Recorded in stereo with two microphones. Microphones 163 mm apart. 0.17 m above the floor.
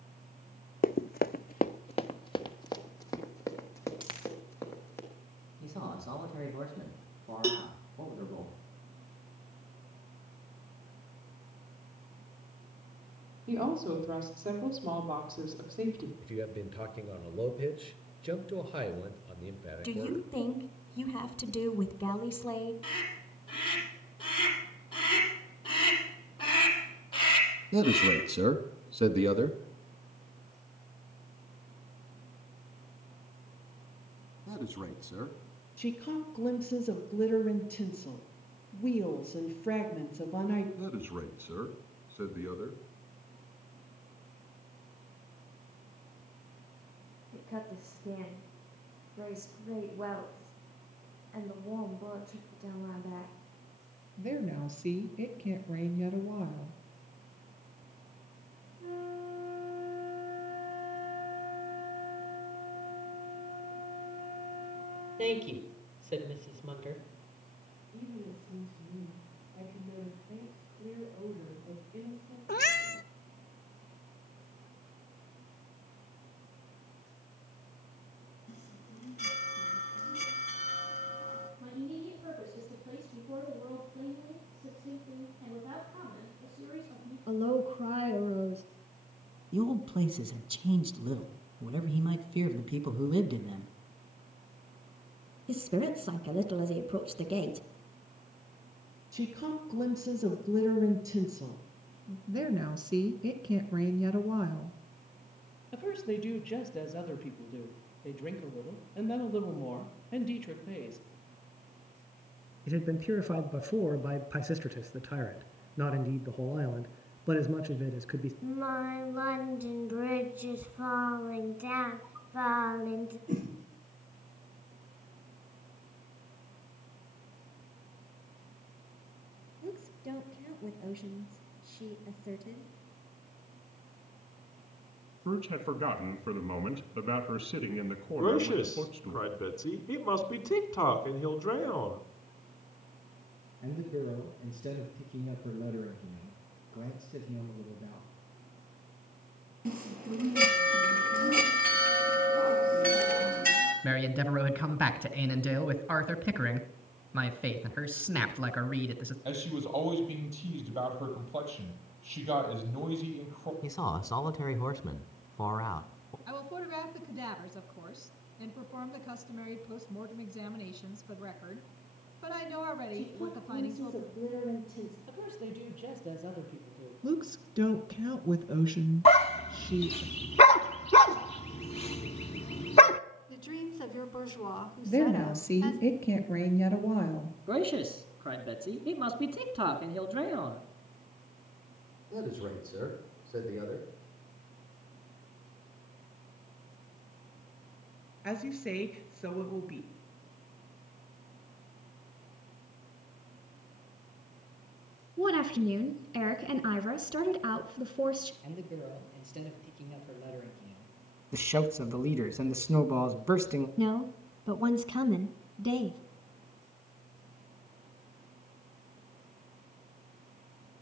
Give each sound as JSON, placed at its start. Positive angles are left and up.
{"t": 0.8, "sound": "running footsteps", "side_deg": 65, "distance_m": 0.6}
{"t": 4.0, "sound": "a dropped coin", "side_deg": -30, "distance_m": 3.5}
{"t": 5.6, "sound": "a man speaking", "side_deg": -80, "distance_m": 7.5}
{"t": 7.4, "sound": "a cowbell", "side_deg": -15, "distance_m": 0.9}
{"t": 13.5, "sound": "a woman speaking", "side_deg": -60, "distance_m": 6.0}
{"t": 16.2, "sound": "a man speaking", "side_deg": -30, "distance_m": 2.0}
{"t": 19.8, "sound": "a woman speaking", "side_deg": 15, "distance_m": 1.5}
{"t": 22.8, "sound": "a scream", "side_deg": 30, "distance_m": 6.0}
{"t": 27.7, "sound": "a man speaking", "side_deg": -40, "distance_m": 1.4}
{"t": 34.5, "sound": "a man speaking", "side_deg": -20, "distance_m": 1.4}
{"t": 35.8, "sound": "a woman speaking", "side_deg": 10, "distance_m": 3.5}
{"t": 40.8, "sound": "a man speaking", "side_deg": -15, "distance_m": 2.0}
{"t": 47.3, "sound": "a woman speaking", "side_deg": -80, "distance_m": 6.5}
{"t": 54.2, "sound": "a woman speaking", "side_deg": -50, "distance_m": 3.0}
{"t": 58.8, "sound": "a flute", "side_deg": -50, "distance_m": 2.0}
{"t": 65.2, "sound": "a woman speaking", "side_deg": -50, "distance_m": 4.0}
{"t": 67.9, "sound": "a woman speaking", "side_deg": -65, "distance_m": 10.0}
{"t": 72.5, "sound": "a cat meowing", "side_deg": 85, "distance_m": 0.5}
{"t": 78.5, "sound": "a chime", "side_deg": 50, "distance_m": 2.0}
{"t": 81.6, "sound": "a woman speaking", "side_deg": -40, "distance_m": 7.5}
{"t": 87.3, "sound": "a woman speaking", "side_deg": -45, "distance_m": 2.0}
{"t": 89.5, "sound": "a man speaking", "side_deg": -35, "distance_m": 1.5}
{"t": 95.5, "sound": "a woman speaking", "side_deg": -35, "distance_m": 2.5}
{"t": 99.1, "sound": "a woman speaking", "side_deg": -20, "distance_m": 3.0}
{"t": 102.3, "sound": "a woman speaking", "side_deg": -25, "distance_m": 2.5}
{"t": 105.7, "sound": "a woman speaking", "side_deg": 5, "distance_m": 4.0}
{"t": 112.7, "sound": "a man speaking", "side_deg": -20, "distance_m": 2.0}
{"t": 118.4, "sound": "singing", "side_deg": -10, "distance_m": 1.6}
{"t": 123.3, "sound": "a whoosh", "side_deg": -55, "distance_m": 8.5}
{"t": 129.6, "sound": "a woman speaking", "side_deg": -65, "distance_m": 3.5}
{"t": 135.2, "sound": "a man speaking", "side_deg": -40, "distance_m": 2.0}
{"t": 138.2, "sound": "a man speaking", "side_deg": 20, "distance_m": 1.9}
{"t": 143.6, "sound": "a man speaking", "side_deg": -55, "distance_m": 2.5}
{"t": 149.7, "sound": "a chime", "side_deg": -65, "distance_m": 3.0}
{"t": 153.8, "sound": "a man speaking", "side_deg": -10, "distance_m": 1.8}
{"t": 159.2, "sound": "a man speaking", "side_deg": -45, "distance_m": 5.0}
{"t": 163.6, "sound": "a man speaking", "side_deg": 20, "distance_m": 1.1}
{"t": 166.3, "sound": "a woman speaking", "side_deg": -25, "distance_m": 2.0}
{"t": 172.9, "sound": "a woman speaking", "side_deg": 30, "distance_m": 3.5}
{"t": 175.1, "sound": "a woman speaking", "side_deg": -55, "distance_m": 5.0}
{"t": 177.0, "sound": "a woman speaking", "side_deg": -30, "distance_m": 2.0}
{"t": 179.1, "sound": "a dog barking", "side_deg": 40, "distance_m": 0.6}
{"t": 183.3, "sound": "a woman speaking", "side_deg": 30, "distance_m": 1.8}
{"t": 184.8, "sound": "a woman speaking", "side_deg": 15, "distance_m": 3.0}
{"t": 187.5, "sound": "a man speaking", "side_deg": -35, "distance_m": 1.6}
{"t": 192.1, "sound": "a man speaking", "side_deg": -60, "distance_m": 7.5}
{"t": 198.2, "sound": "a woman speaking", "side_deg": -5, "distance_m": 3.0}
{"t": 205.2, "sound": "a woman speaking", "side_deg": -30, "distance_m": 2.0}
{"t": 208.4, "sound": "a man speaking", "side_deg": -55, "distance_m": 5.0}
{"t": 211.3, "sound": "a man speaking", "side_deg": -15, "distance_m": 1.4}
{"t": 213.8, "sound": "a woman speaking", "side_deg": -30, "distance_m": 1.2}